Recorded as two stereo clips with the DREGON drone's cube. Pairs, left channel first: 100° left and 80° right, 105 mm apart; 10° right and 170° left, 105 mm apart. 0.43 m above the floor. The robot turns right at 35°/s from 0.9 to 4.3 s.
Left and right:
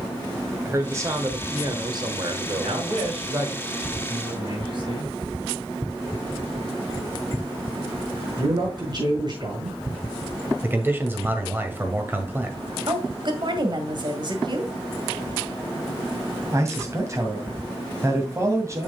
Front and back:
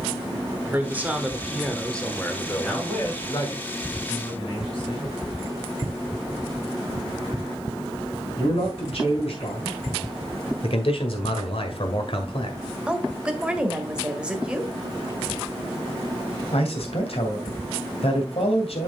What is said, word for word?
Heard the sound of a piano somewhere in the building. I wish. Right. You're not the James Bond. The conditions of modern life are more complex. Oh, good morning, mademoiselle. Is it you? I suspect, however, that it followed just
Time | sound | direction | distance
0.7 | a man speaking | 125° right | 1.7 m
2.6 | a man speaking | 105° right | 6 m
8.4 | a man speaking | 35° right | 5.5 m
10.6 | a man speaking | 10° right | 1.7 m
12.9 | a woman speaking | 110° right | 1.7 m
16.5 | a man speaking | 20° right | 2.5 m